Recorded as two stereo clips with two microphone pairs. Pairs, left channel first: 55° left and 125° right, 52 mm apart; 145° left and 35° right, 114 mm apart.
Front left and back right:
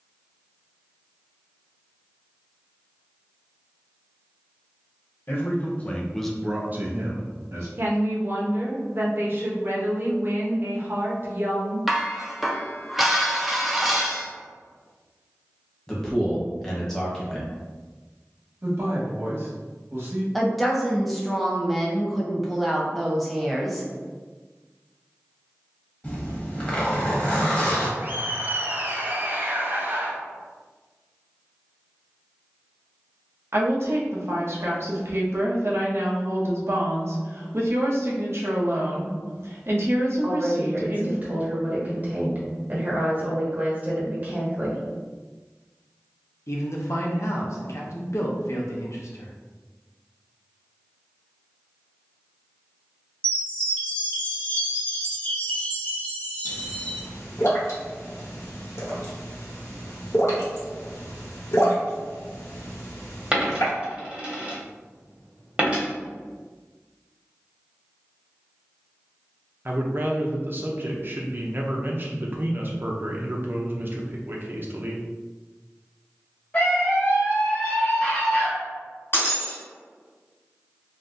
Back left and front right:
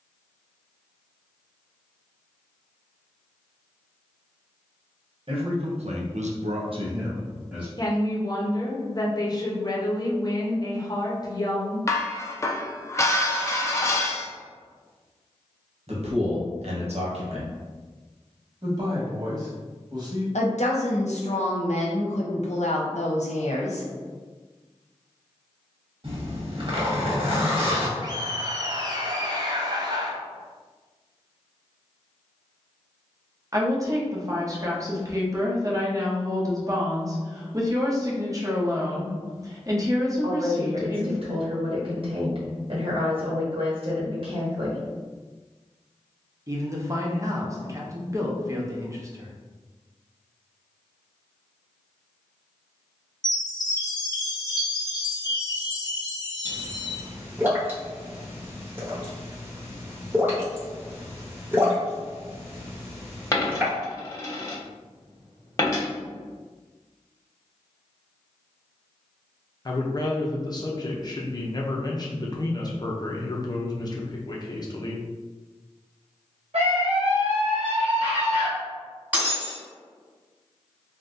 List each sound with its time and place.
5.3 s a man speaking: 5° left, 1.0 m; by 7.7 s 115° right, 0.9 m
7.8 s a woman speaking: 160° right, 0.8 m
11.9 s dishes clattering: 155° left, 0.5 m
15.9 s a man speaking: 30° right, 1.0 m
18.6 s a man speaking: 90° right, 1.2 m
20.4 s a woman speaking: 145° left, 0.8 m
26.0 s a zipper: 5° right, 1.1 m
28.0 s laughter: 85° right, 0.7 m
33.5 s a woman speaking: 95° right, 0.7 m
40.2 s a woman speaking: 70° right, 1.2 m
46.5 s a man speaking: 30° left, 0.6 m
53.2 s a chime: 105° left, 0.8 m
56.5 s a pop: 40° left, 1.1 m
63.3 s a dropped coin: 175° right, 1.1 m
69.7 s a man speaking: 165° right, 0.6 m
76.5 s a scream: 5° right, 0.9 m
79.1 s breaking glass: 40° left, 1.6 m